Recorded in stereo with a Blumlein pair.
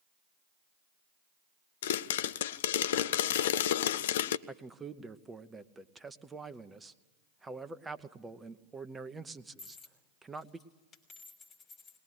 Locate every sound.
1.8 s a pop: 55° left, 0.5 m
4.5 s a man speaking: 10° right, 1.0 m
9.6 s a dropped coin: 30° left, 3 m